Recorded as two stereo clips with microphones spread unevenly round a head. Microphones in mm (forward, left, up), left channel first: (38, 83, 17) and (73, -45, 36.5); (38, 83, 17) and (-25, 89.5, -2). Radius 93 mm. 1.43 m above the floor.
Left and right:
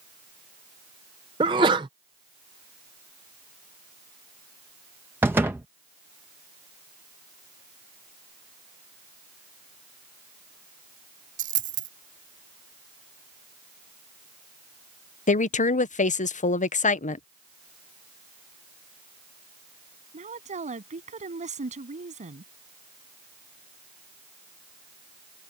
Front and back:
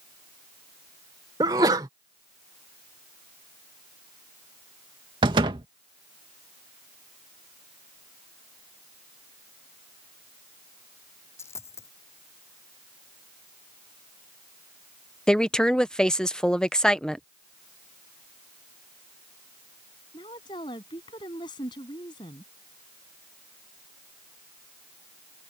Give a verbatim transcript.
They returned with faces full of excitement. Now, Adela, be good and listen to reason.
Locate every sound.
1.4 s a sneeze: 140° right
5.2 s a door slam: 155° right
11.4 s a dropped coin: 65° right
15.3 s a woman speaking: 75° left
20.1 s a woman speaking: 40° right